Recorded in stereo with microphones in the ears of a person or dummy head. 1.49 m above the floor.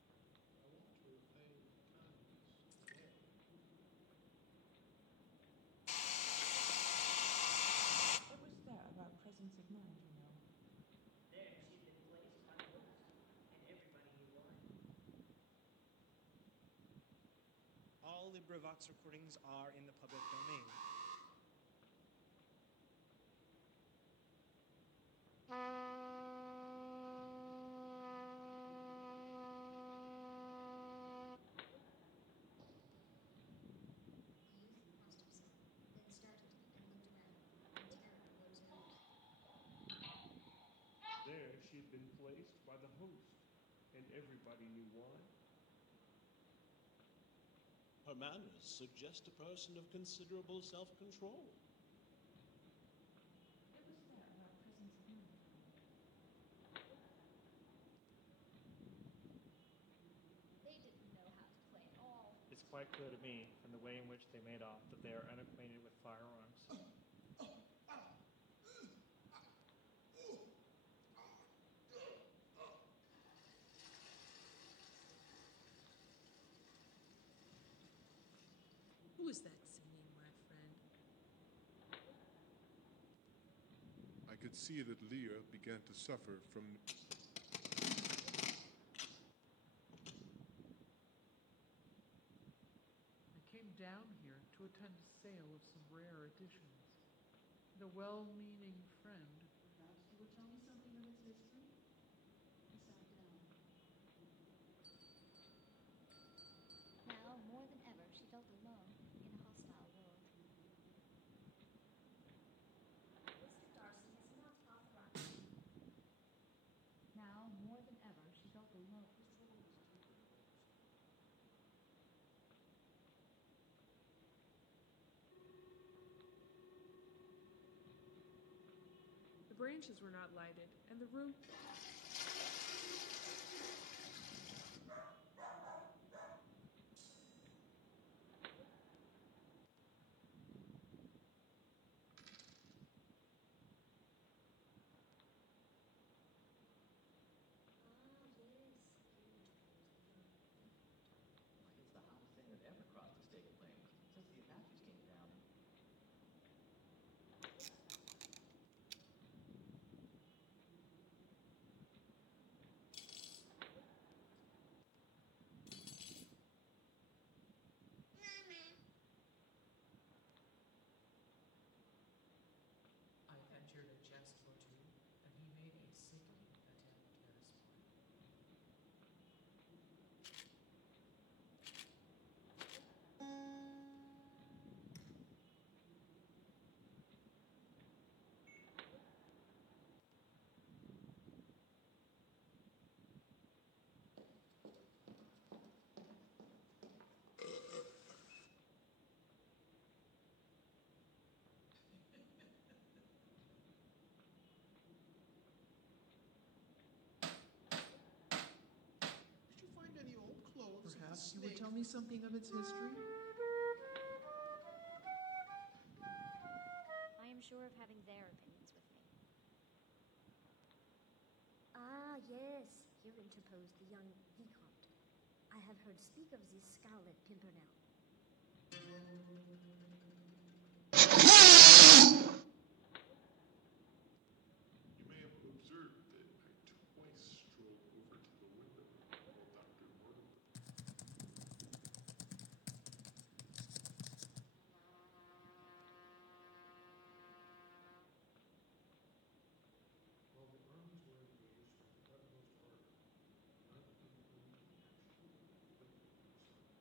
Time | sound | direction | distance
0.6 | a man speaking | 40° right (ahead or behind) | 5 m
2.7 | dripping | 55° left (ahead or behind) | 5 m
5.9 | a hair dryer | 40° left (ahead or behind) | 1.0 m
8.3 | a woman speaking | 25° right (ahead or behind) | 1.8 m
11.3 | a man speaking | 60° right (ahead or behind) | 6 m
18.0 | a man speaking | 55° right (ahead or behind) | 0.7 m
20.1 | an alarm | 50° right (ahead or behind) | 5.5 m
25.5 | a trumpet | centre (ahead or behind) | 0.7 m
32.6 | an explosion | 30° right (ahead or behind) | 1.5 m
34.5 | a woman speaking | 70° left (ahead or behind) | 8 m
38.7 | a baby crying | centre (ahead or behind) | 10 m
41.2 | a man speaking | 45° left (ahead or behind) | 1.4 m
48.0 | a man speaking | 35° left (ahead or behind) | 1.0 m
53.7 | a woman speaking | 60° left (ahead or behind) | 9 m
60.6 | a woman speaking | 35° right (ahead or behind) | 1.7 m
62.5 | a man speaking | 10° left (ahead or behind) | 1.0 m
66.7 | a shout | 60° right (ahead or behind) | 2 m
73.0 | a toilet flushing | 55° left (ahead or behind) | 3.5 m
79.2 | a woman speaking | 70° left (ahead or behind) | 0.9 m
84.3 | a man speaking | 45° right (ahead or behind) | 0.6 m
86.9 | tape being pulled | 40° left (ahead or behind) | 1.1 m
93.3 | a woman speaking | 10° left (ahead or behind) | 0.7 m
99.6 | a woman speaking | 10° left (ahead or behind) | 4 m
104.8 | a bell | 5° right (ahead or behind) | 2.0 m
107.0 | a woman speaking | 15° right (ahead or behind) | 1.9 m
113.5 | a woman speaking | 15° right (ahead or behind) | 9.5 m
115.2 | a snare drum | 55° right (ahead or behind) | 2 m
117.1 | a woman speaking | 10° left (ahead or behind) | 1.4 m
119.2 | a man speaking | 40° left (ahead or behind) | 9 m
125.3 | a ringtone | 55° left (ahead or behind) | 2.5 m
129.5 | a woman speaking | 65° left (ahead or behind) | 0.5 m
131.4 | a toilet flushing | 50° left (ahead or behind) | 2 m
134.9 | a dog barking | 30° right (ahead or behind) | 9.5 m
137.0 | a chime | 75° right (ahead or behind) | 4.5 m
142.1 | a dropped coin | 55° right (ahead or behind) | 1.7 m
147.8 | a woman speaking | 40° right (ahead or behind) | 7 m
151.6 | a man speaking | centre (ahead or behind) | 7 m
157.4 | tape being pulled | 60° right (ahead or behind) | 0.6 m
162.9 | cutlery clinking | 30° left (ahead or behind) | 2.5 m
168.1 | a child speaking | 50° right (ahead or behind) | 2.0 m
173.3 | a woman speaking | 75° left (ahead or behind) | 5 m
180.2 | a camera shutter | 65° left (ahead or behind) | 0.8 m
183.2 | a guitar | 20° right (ahead or behind) | 4.5 m
184.9 | a thud | 15° left (ahead or behind) | 4 m
188.5 | a microwave | 15° right (ahead or behind) | 5.5 m
194.2 | running footsteps | 60° right (ahead or behind) | 3 m
197.4 | a bird | 70° left (ahead or behind) | 1.5 m
201.7 | a giggle | centre (ahead or behind) | 9 m
207.2 | hammering | 75° right (ahead or behind) | 0.9 m
209.5 | a man speaking | 65° right (ahead or behind) | 2 m
210.8 | a woman speaking | 65° right (ahead or behind) | 1.6 m
212.5 | a flute | 20° right (ahead or behind) | 1.6 m
217.2 | a woman speaking | 30° right (ahead or behind) | 0.5 m
221.7 | a woman speaking | 15° right (ahead or behind) | 0.9 m
228.7 | a guitar | 70° left (ahead or behind) | 8 m
230.9 | a scream | 60° right (ahead or behind) | 0.5 m
235.0 | a man speaking | 85° right | 4.5 m
240.6 | typing on a keyboard | 65° left (ahead or behind) | 0.6 m
244.5 | a trumpet | 25° left (ahead or behind) | 4.5 m
250.3 | a man speaking | 20° right (ahead or behind) | 5.5 m